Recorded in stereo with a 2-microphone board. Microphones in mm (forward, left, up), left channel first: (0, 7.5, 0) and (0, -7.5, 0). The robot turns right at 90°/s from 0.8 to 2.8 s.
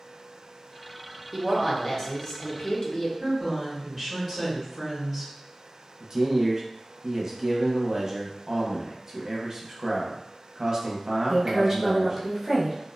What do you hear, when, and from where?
1.3 s a woman speaking: 20° right, 0.7 m; by 3.1 s 115° left, 0.7 m
3.2 s a woman speaking: 5° left (ahead or behind), 1.6 m
6.0 s a man speaking: 35° right (ahead or behind), 0.7 m
11.3 s a woman speaking: 25° right (ahead or behind), 0.7 m